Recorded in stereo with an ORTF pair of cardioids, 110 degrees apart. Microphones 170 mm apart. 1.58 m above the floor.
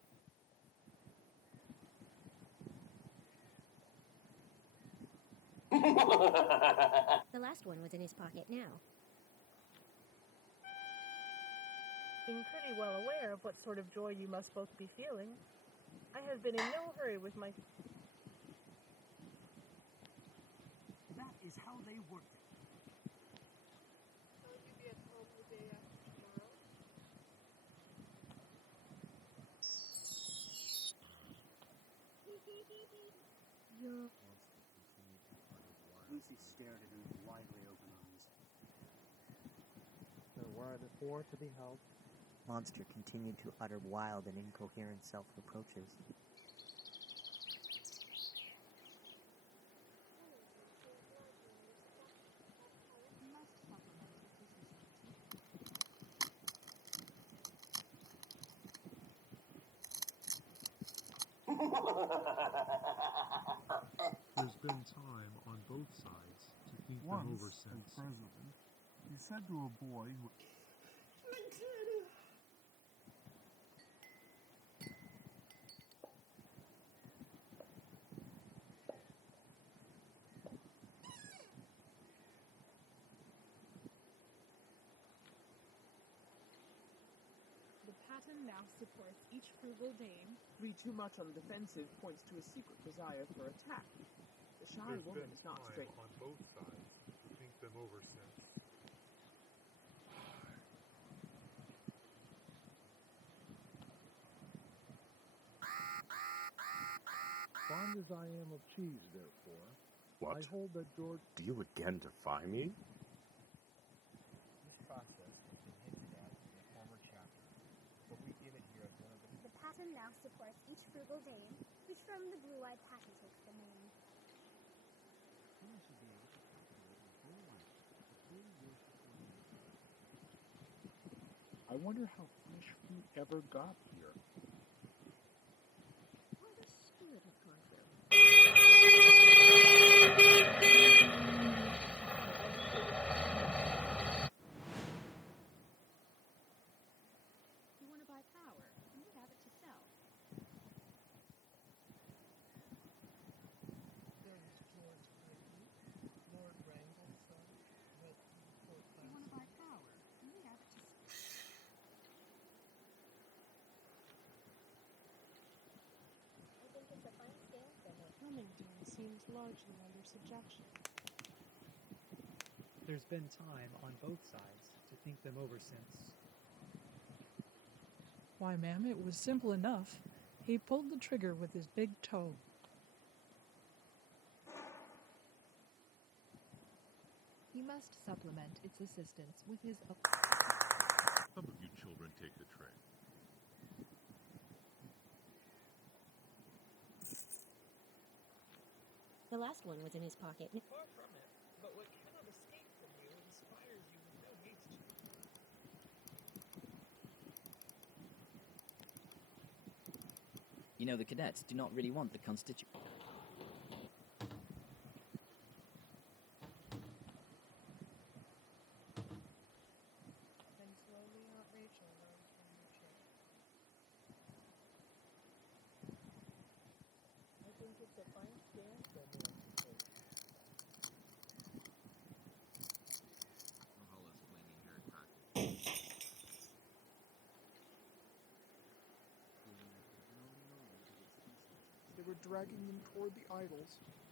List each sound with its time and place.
5.7 s laughter: 65° left
7.3 s a woman speaking: 55° right
10.6 s a trumpet: 45° left
12.3 s a woman speaking: 10° right
16.6 s a clap: 5° left
21.1 s a man speaking: 15° left
24.4 s a woman speaking: 55° left
29.6 s a chime: 35° right
31.0 s a child speaking: 25° right
34.2 s a man speaking: 15° right
36.1 s a man speaking: 20° right
40.4 s a man speaking: 20° left
42.5 s a man speaking: 20° right
46.4 s a bird: 20° left
50.2 s a woman speaking: 70° right
53.2 s a woman speaking: 20° right
55.3 s a crack: 20° right
61.5 s laughter: 20° right
64.4 s a man speaking: 30° left
67.0 s a man speaking: 15° right
70.4 s a sneeze: 55° right
73.8 s a clink: 55° right
76.0 s a pop: 5° right
81.0 s a cupboard door: 55° right
87.8 s a woman speaking: 45° right
90.6 s a woman speaking: 20° left
94.9 s a man speaking: 10° right
100.1 s whispering: 65° right
105.6 s an alarm: 55° right
107.7 s a man speaking: 10° right
110.2 s a man speaking: 20° right
114.6 s a man speaking: 10° right
119.4 s a woman speaking: 15° right
125.6 s a man speaking: 45° right
131.7 s a man speaking: 50° left
136.4 s a woman speaking: 30° left
138.1 s a car horn: 5° left
144.4 s a whoosh: straight ahead
147.8 s a woman speaking: 5° right
154.2 s a woman speaking: 55° right
159.0 s a woman speaking: 55° left
161.0 s a drill: 65° right
166.6 s a woman speaking: 30° left
168.2 s a woman speaking: 40° right
170.8 s tapping: straight ahead
172.9 s a man speaking: 50° right
178.4 s a woman speaking: 55° right
184.5 s a gunshot: 15° left
187.5 s a woman speaking: 55° right
190.0 s a rattle: 15° right
191.4 s a man speaking: straight ahead
197.0 s a dropped coin: 15° left
199.3 s a woman speaking: 30° right
200.7 s a woman speaking: 45° left
204.9 s a camera shutter: 20° left
210.8 s a man speaking: 50° left
212.7 s running footsteps: 35° left
214.2 s a cupboard door: 5° right
220.6 s a woman speaking: 55° left
227.4 s a woman speaking: 30° left
228.8 s a crack: 25° left
233.8 s a man speaking: 5° right
235.3 s breaking glass: 40° right
239.4 s a man speaking: 20° left
242.0 s a woman speaking: 60° left